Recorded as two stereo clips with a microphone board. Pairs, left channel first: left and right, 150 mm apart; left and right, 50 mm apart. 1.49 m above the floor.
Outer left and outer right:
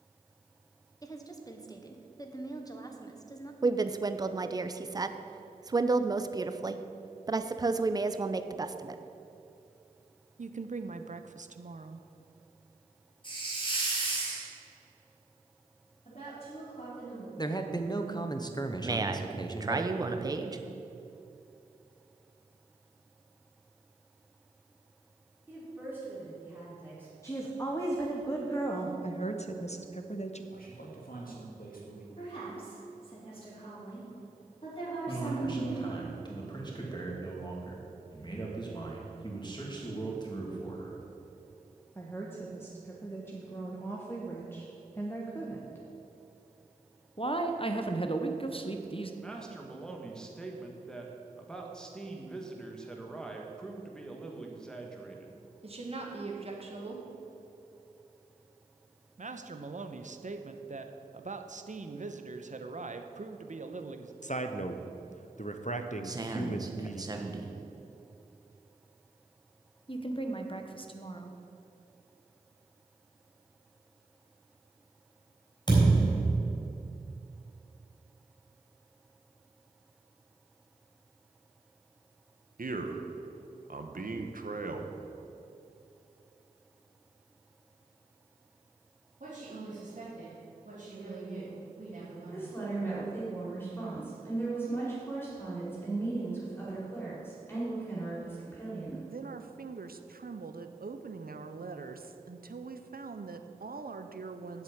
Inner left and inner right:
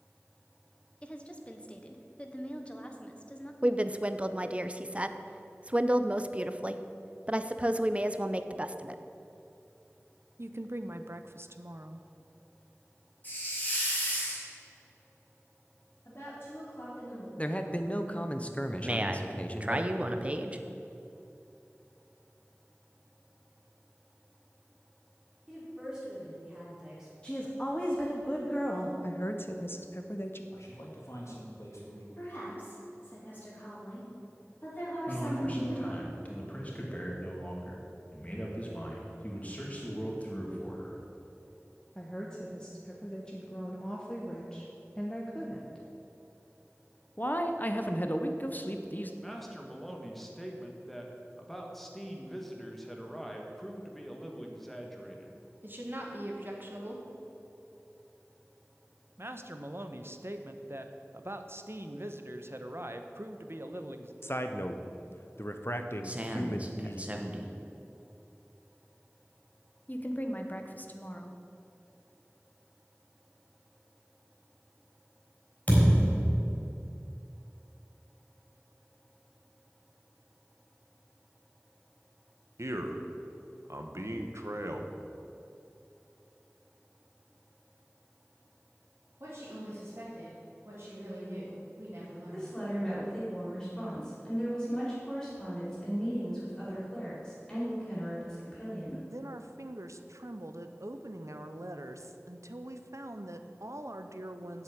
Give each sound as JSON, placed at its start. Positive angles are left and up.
{"t": 1.0, "sound": "a woman speaking", "side_deg": 25, "distance_m": 1.1}
{"t": 3.6, "sound": "a woman speaking", "side_deg": -25, "distance_m": 0.5}
{"t": 10.4, "sound": "a woman speaking", "side_deg": -55, "distance_m": 0.6}
{"t": 13.2, "sound": "a hiss", "side_deg": 35, "distance_m": 4.0}
{"t": 16.1, "sound": "a woman speaking", "side_deg": 50, "distance_m": 3.0}
{"t": 17.4, "sound": "a man speaking", "side_deg": 25, "distance_m": 0.8}
{"t": 18.8, "sound": "a man speaking", "side_deg": -25, "distance_m": 0.8}
{"t": 25.5, "sound": "a woman speaking", "side_deg": -15, "distance_m": 4.5}
{"t": 27.2, "sound": "a woman speaking", "side_deg": 20, "distance_m": 1.0}
{"t": 29.0, "sound": "a woman speaking", "side_deg": 50, "distance_m": 0.8}
{"t": 30.5, "sound": "a man speaking", "side_deg": 70, "distance_m": 2.0}
{"t": 32.2, "sound": "a woman speaking", "side_deg": 40, "distance_m": 4.0}
{"t": 35.1, "sound": "a man speaking", "side_deg": 30, "distance_m": 2.5}
{"t": 42.0, "sound": "a woman speaking", "side_deg": 15, "distance_m": 1.0}
{"t": 47.2, "sound": "a man speaking", "side_deg": 35, "distance_m": 0.7}
{"t": 49.2, "sound": "a man speaking", "side_deg": 5, "distance_m": 1.6}
{"t": 55.6, "sound": "a woman speaking", "side_deg": -40, "distance_m": 1.8}
{"t": 59.2, "sound": "a man speaking", "side_deg": -55, "distance_m": 0.8}
{"t": 64.2, "sound": "a man speaking", "side_deg": 55, "distance_m": 0.8}
{"t": 66.0, "sound": "a man speaking", "side_deg": -25, "distance_m": 1.2}
{"t": 69.9, "sound": "a woman speaking", "side_deg": 35, "distance_m": 1.0}
{"t": 75.7, "sound": "a thud", "side_deg": 30, "distance_m": 4.5}
{"t": 82.6, "sound": "a man speaking", "side_deg": -65, "distance_m": 1.1}
{"t": 89.2, "sound": "a woman speaking", "side_deg": -55, "distance_m": 2.5}
{"t": 92.3, "sound": "a woman speaking", "side_deg": 15, "distance_m": 4.5}
{"t": 99.1, "sound": "a woman speaking", "side_deg": -80, "distance_m": 0.7}